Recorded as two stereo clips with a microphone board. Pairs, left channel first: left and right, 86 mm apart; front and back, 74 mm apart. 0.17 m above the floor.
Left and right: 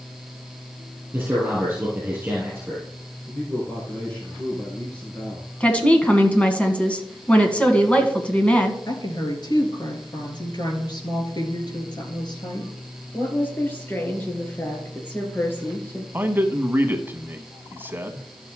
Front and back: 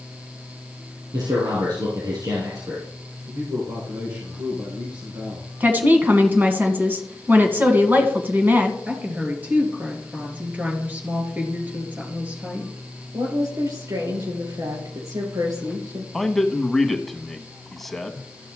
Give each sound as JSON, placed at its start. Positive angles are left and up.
{"t": 1.1, "sound": "a man speaking", "azimuth_deg": -160, "distance_m": 3.5}
{"t": 3.3, "sound": "a man speaking", "azimuth_deg": 155, "distance_m": 3.0}
{"t": 5.6, "sound": "a woman speaking", "azimuth_deg": 150, "distance_m": 1.7}
{"t": 8.9, "sound": "a woman speaking", "azimuth_deg": 115, "distance_m": 3.0}
{"t": 13.1, "sound": "a woman speaking", "azimuth_deg": 155, "distance_m": 3.5}
{"t": 16.1, "sound": "a man speaking", "azimuth_deg": -85, "distance_m": 1.0}